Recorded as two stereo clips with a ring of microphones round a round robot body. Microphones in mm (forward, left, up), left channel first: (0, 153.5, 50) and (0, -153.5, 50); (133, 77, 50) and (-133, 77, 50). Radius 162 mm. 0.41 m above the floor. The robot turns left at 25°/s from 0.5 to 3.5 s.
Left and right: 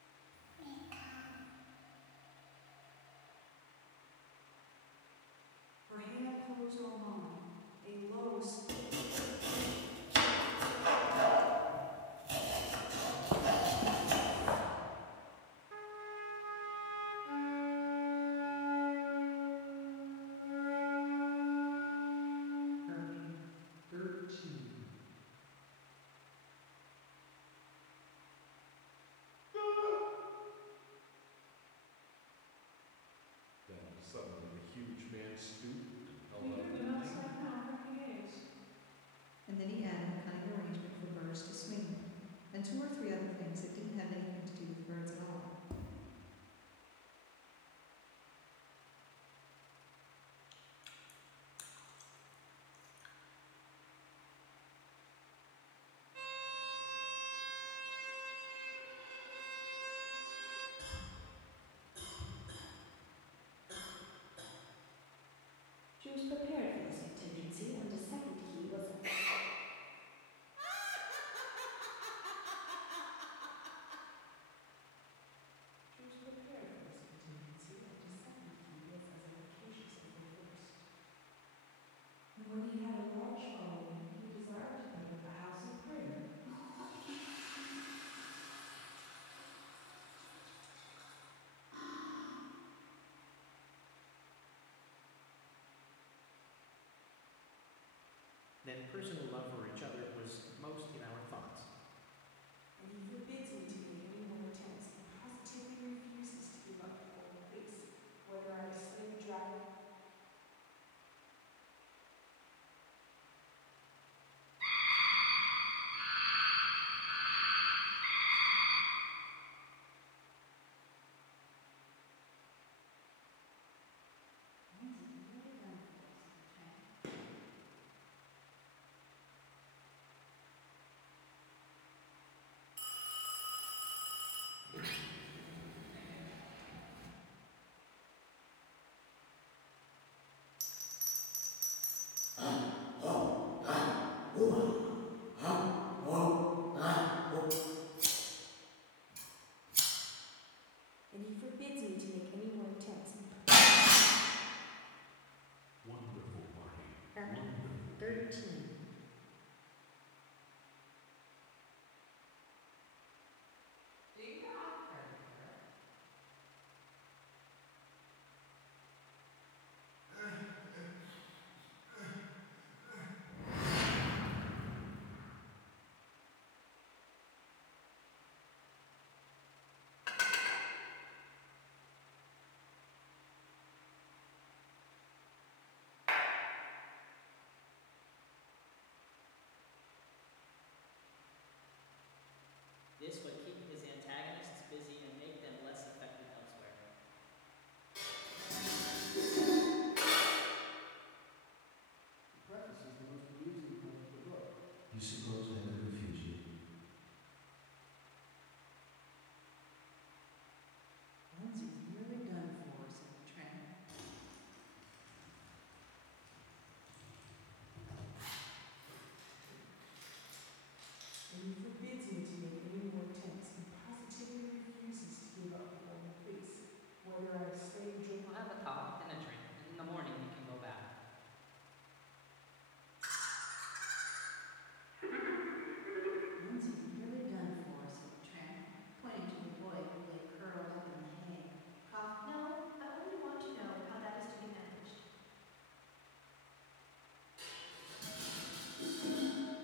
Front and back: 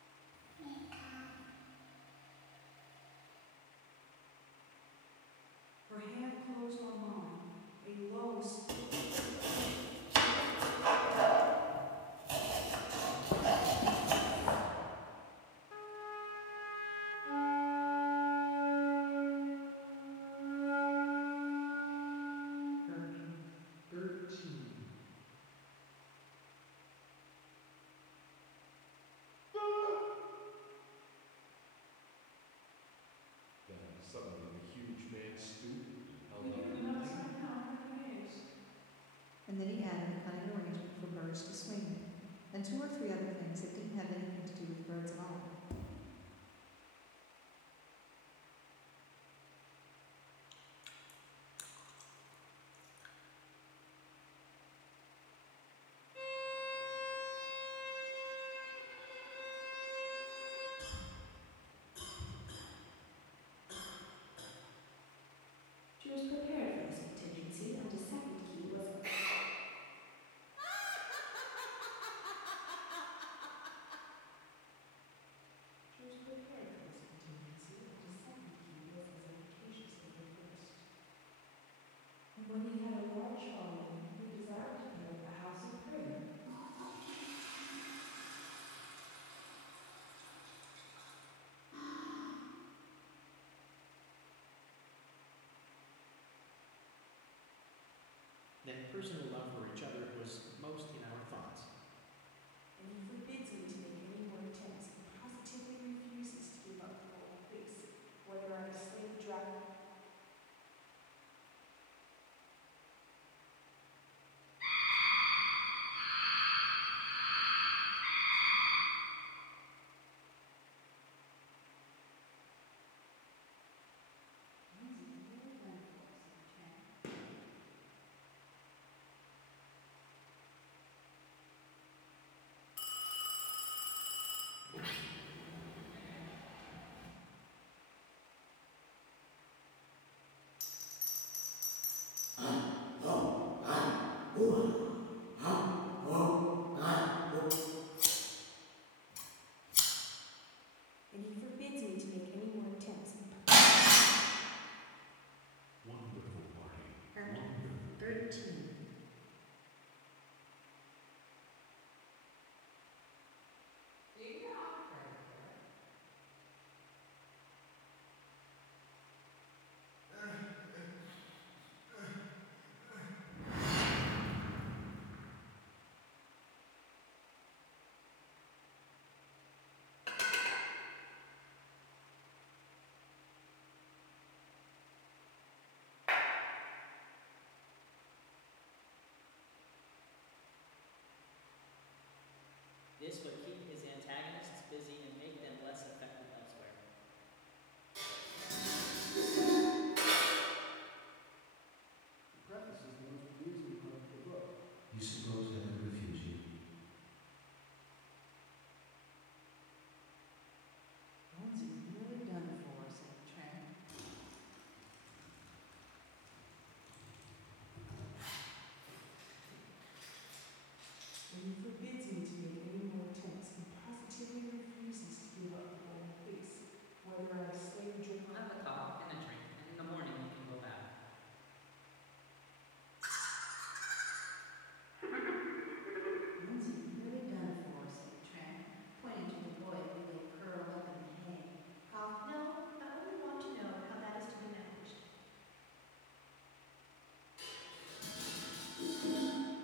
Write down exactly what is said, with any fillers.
Her hand closed on mine, a low Suddenly, the huge man stooped and held out his hand. And then he added a cunning arrangement for birds to swing with, and two or three other things that didn't have anything to do with birds at all. She was prepared for this contingency when the second key was She was prepared for this contingency when the second key was as efficacious as the first. And when he had a large following, he desired to build a house of prayer. Then personal love for each other was most in our thoughts. And he forbids me to make any more attempts and positively refuses to give up all this, whether I slay the dragon. And he forbids me to make any more attempts. Wonderful party. Wonderful. thirteen. This would keep his antagonists busy and make them less effective elsewhere. The preface is the most amusing part of the book. You suppose I could refuse you? Once is really done for, said the tramp. And he forbids me to make any more attempts and positively refuses to give up the whole face, whether I stay and drink. We'll have a cup and a drink, and in the morning we can go back. Lindsay's really done for, said the tramp, pointing to the boy who lay curled up in the hay. Cough, no, I only want to know how that is to be managed.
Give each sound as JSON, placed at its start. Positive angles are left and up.
{"t": 0.3, "sound": "a child speaking", "azimuth_deg": -80, "distance_m": 1.2}
{"t": 5.9, "sound": "a woman speaking", "azimuth_deg": -130, "distance_m": 1.4}
{"t": 8.7, "sound": "chopping", "azimuth_deg": -150, "distance_m": 0.6}
{"t": 13.3, "sound": "footsteps", "azimuth_deg": -60, "distance_m": 0.6}
{"t": 15.7, "sound": "a trumpet", "azimuth_deg": -35, "distance_m": 0.6}
{"t": 17.2, "sound": "a flute", "azimuth_deg": 145, "distance_m": 1.2}
{"t": 22.9, "sound": "a woman speaking", "azimuth_deg": -75, "distance_m": 1.1}
{"t": 29.5, "sound": "a shout", "azimuth_deg": 65, "distance_m": 1.5}
{"t": 33.7, "sound": "a man speaking", "azimuth_deg": -130, "distance_m": 1.0}
{"t": 36.4, "sound": "a woman speaking", "azimuth_deg": -55, "distance_m": 2.5}
{"t": 39.5, "sound": "a woman speaking", "azimuth_deg": 70, "distance_m": 1.2}
{"t": 45.7, "sound": "tapping", "azimuth_deg": -20, "distance_m": 0.8}
{"t": 50.5, "sound": "chewing", "azimuth_deg": 40, "distance_m": 1.0}
{"t": 56.1, "sound": "a violin", "azimuth_deg": -85, "distance_m": 0.6}
{"t": 60.8, "sound": "a cough", "azimuth_deg": -35, "distance_m": 2.0}
{"t": 66.0, "sound": "a woman speaking", "azimuth_deg": -10, "distance_m": 1.1}
{"t": 69.0, "sound": "a drill", "azimuth_deg": -160, "distance_m": 2.5}
{"t": 70.6, "sound": "laughter", "azimuth_deg": -45, "distance_m": 0.8}
{"t": 75.9, "sound": "a woman speaking", "azimuth_deg": -30, "distance_m": 2.0}
{"t": 82.4, "sound": "a woman speaking", "azimuth_deg": -75, "distance_m": 1.7}
{"t": 86.5, "sound": "a toilet flushing", "azimuth_deg": -175, "distance_m": 1.1}
{"t": 91.7, "sound": "cutlery clinking", "azimuth_deg": -75, "distance_m": 2.5}
{"t": 98.6, "sound": "a man speaking", "azimuth_deg": 165, "distance_m": 0.9}
{"t": 102.8, "sound": "a woman speaking", "azimuth_deg": 105, "distance_m": 2.0}
{"t": 114.6, "sound": "a scream", "azimuth_deg": -60, "distance_m": 2.0}
{"t": 124.7, "sound": "a woman speaking", "azimuth_deg": -170, "distance_m": 2.5}
{"t": 127.0, "sound": "a gunshot", "azimuth_deg": -45, "distance_m": 0.8}
{"t": 132.8, "sound": "a phone ringing", "azimuth_deg": -25, "distance_m": 1.3}
{"t": 134.7, "sound": "a sliding door", "azimuth_deg": -80, "distance_m": 0.5}
{"t": 140.6, "sound": "a bell", "azimuth_deg": -55, "distance_m": 1.0}
{"t": 142.4, "sound": "a shout", "azimuth_deg": 180, "distance_m": 2.0}
{"t": 147.5, "sound": "scissors", "azimuth_deg": -25, "distance_m": 0.7}
{"t": 151.1, "sound": "a woman speaking", "azimuth_deg": -35, "distance_m": 0.8}
{"t": 153.5, "sound": "breaking glass", "azimuth_deg": -155, "distance_m": 1.8}
{"t": 155.8, "sound": "a man speaking", "azimuth_deg": 150, "distance_m": 0.9}
{"t": 157.2, "sound": "a woman speaking", "azimuth_deg": 175, "distance_m": 1.0}
{"t": 164.1, "sound": "a woman speaking", "azimuth_deg": -75, "distance_m": 1.9}
{"t": 170.1, "sound": "crying", "azimuth_deg": -75, "distance_m": 1.6}
{"t": 173.3, "sound": "a whoosh", "azimuth_deg": 145, "distance_m": 1.7}
{"t": 180.1, "sound": "dishes clattering", "azimuth_deg": 70, "distance_m": 1.3}
{"t": 186.1, "sound": "a clap", "azimuth_deg": -95, "distance_m": 1.6}
{"t": 193.0, "sound": "a man speaking", "azimuth_deg": 45, "distance_m": 1.0}
{"t": 197.9, "sound": "dishes clattering", "azimuth_deg": -175, "distance_m": 2.5}
{"t": 202.3, "sound": "a man speaking", "azimuth_deg": 50, "distance_m": 1.4}
{"t": 204.9, "sound": "a man speaking", "azimuth_deg": -45, "distance_m": 2.5}
{"t": 211.3, "sound": "a woman speaking", "azimuth_deg": -120, "distance_m": 0.9}
{"t": 213.9, "sound": "crumpling", "azimuth_deg": 5, "distance_m": 1.4}
{"t": 218.2, "sound": "a zipper", "azimuth_deg": -90, "distance_m": 1.7}
{"t": 221.3, "sound": "a woman speaking", "azimuth_deg": -35, "distance_m": 2.5}
{"t": 228.2, "sound": "a man speaking", "azimuth_deg": -5, "distance_m": 1.1}
{"t": 233.0, "sound": "laughter", "azimuth_deg": -110, "distance_m": 1.4}
{"t": 236.4, "sound": "a woman speaking", "azimuth_deg": -130, "distance_m": 2.0}
{"t": 242.2, "sound": "a woman speaking", "azimuth_deg": 135, "distance_m": 2.5}
{"t": 247.4, "sound": "dishes clattering", "azimuth_deg": -50, "distance_m": 1.4}